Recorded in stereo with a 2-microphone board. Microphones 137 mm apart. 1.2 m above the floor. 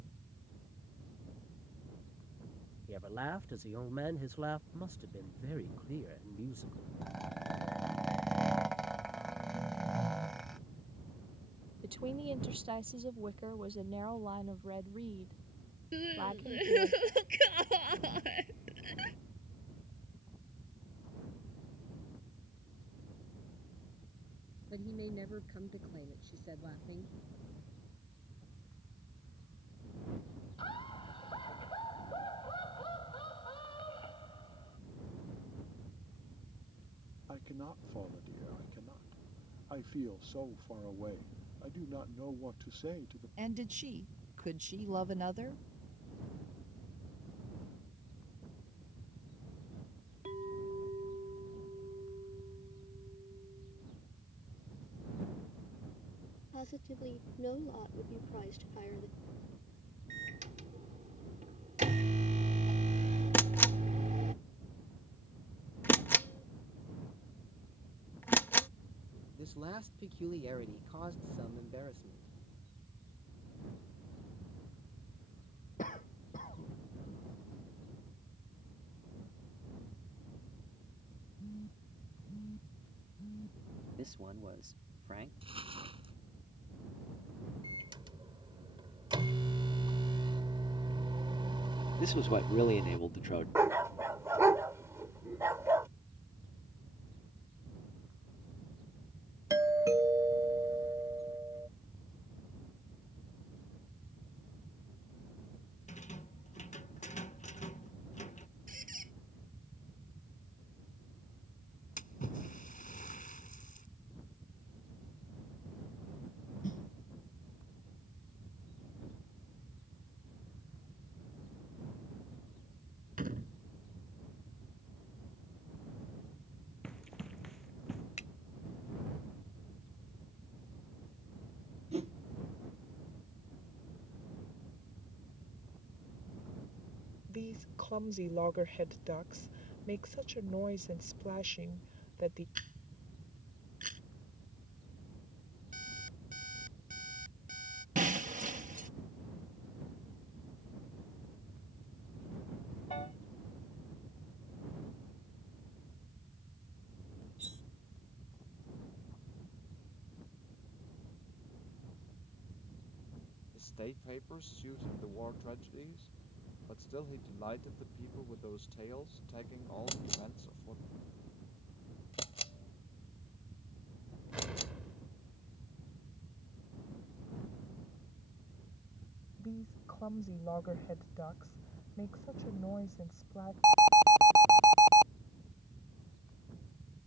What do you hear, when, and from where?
2.9 s a man speaking: 15° right (ahead or behind)
7.0 s a zipper: centre (ahead or behind)
11.8 s a woman speaking: 40° right (ahead or behind)
15.9 s crying: 85° right
24.7 s a woman speaking: 30° right (ahead or behind)
30.6 s laughter: 40° left (ahead or behind)
37.3 s a man speaking: 35° right (ahead or behind)
43.4 s a woman speaking: 65° right (ahead or behind)
50.2 s a clink: 80° right
56.5 s a woman speaking: 70° left (ahead or behind)
60.1 s a microwave: 60° right (ahead or behind)
63.3 s a camera shutter: 15° left (ahead or behind)
69.4 s a man speaking: 40° right (ahead or behind)
75.8 s a cough: 70° left (ahead or behind)
81.4 s a phone buzzing: 30° left (ahead or behind)
84.0 s a man speaking: 60° right (ahead or behind)
85.4 s crumpling: 40° right (ahead or behind)
87.6 s a microwave: 35° right (ahead or behind)
92.0 s a man speaking: 65° left (ahead or behind)
93.5 s a dog barking: 20° right (ahead or behind)
99.5 s a doorbell: 20° right (ahead or behind)
105.9 s a rattle: 60° left (ahead or behind)
108.7 s a squeak: 80° right
112.0 s a splash: 75° left (ahead or behind)
116.6 s a snare drum: 70° left (ahead or behind)
123.2 s a door slam: 80° right
126.8 s running footsteps: 5° left (ahead or behind); by 128.0 s centre (ahead or behind)
128.2 s a finger snap: 55° left (ahead or behind)
131.9 s a whoosh: 50° right (ahead or behind)
137.3 s a woman speaking: 80° right
142.6 s a camera shutter: 70° right (ahead or behind)
145.7 s an alarm clock: 65° right (ahead or behind)
147.9 s breaking glass: 70° right (ahead or behind)
152.9 s a piano: 50° left (ahead or behind)
157.4 s cutlery clinking: 60° right (ahead or behind)
163.5 s a man speaking: 45° left (ahead or behind)
169.9 s a camera shutter: 45° left (ahead or behind)
174.3 s an explosion: 10° right (ahead or behind)
179.4 s a woman speaking: 20° left (ahead or behind)
183.6 s an alarm: 25° right (ahead or behind)